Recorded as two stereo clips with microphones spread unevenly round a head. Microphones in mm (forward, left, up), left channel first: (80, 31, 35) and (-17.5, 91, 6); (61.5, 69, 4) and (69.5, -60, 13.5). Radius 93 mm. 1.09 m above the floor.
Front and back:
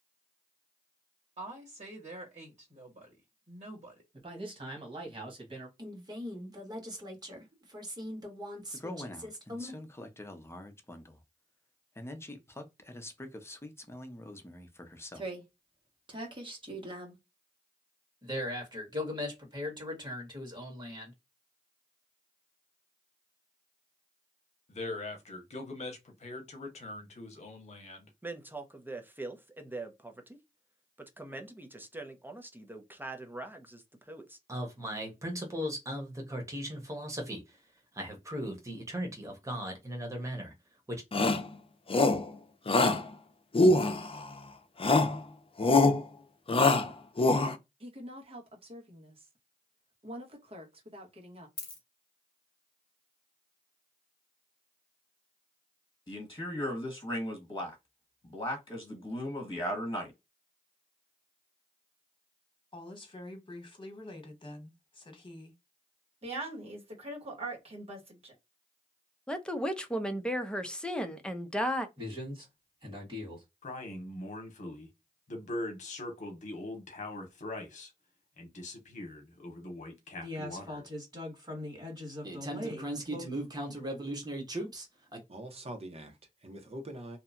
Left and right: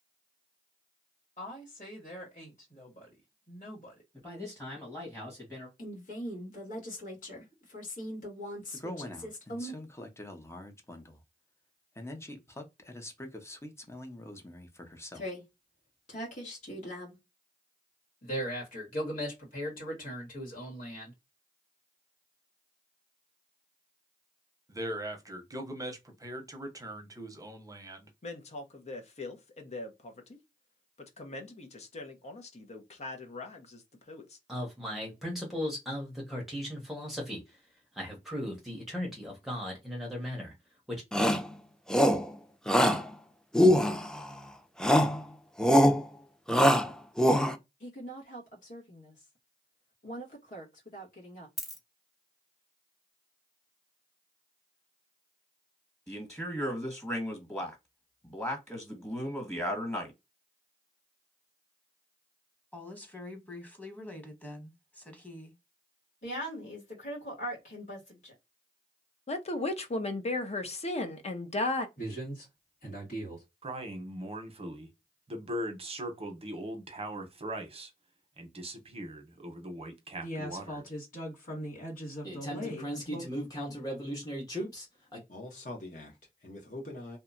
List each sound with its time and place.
1.4 s a woman speaking: 140° left, 1.6 m
4.1 s a man speaking: 160° left, 1.3 m
5.8 s a woman speaking: 105° left, 1.6 m
8.7 s a man speaking: 45° left, 0.7 m
15.1 s a woman speaking: 120° left, 1.5 m
18.2 s a man speaking: 100° left, 1.6 m
24.7 s a man speaking: 25° right, 0.8 m
28.2 s a man speaking: 90° left, 0.7 m
34.5 s a man speaking: straight behind, 0.8 m
41.1 s a shout: 15° left, 0.6 m
47.8 s a woman speaking: 125° left, 1.3 m
51.6 s a dropped coin: straight ahead, 0.8 m
56.1 s a man speaking: 25° left, 1.3 m
62.7 s a woman speaking: 20° left, 1.2 m
66.2 s a woman speaking: 130° left, 1.7 m
69.3 s a woman speaking: 55° left, 0.7 m
72.0 s a man speaking: 100° left, 1.9 m
73.6 s a man speaking: 50° right, 0.8 m
80.2 s a woman speaking: 105° left, 2 m
82.2 s a man speaking: 145° left, 1.0 m
85.3 s a man speaking: 130° left, 0.9 m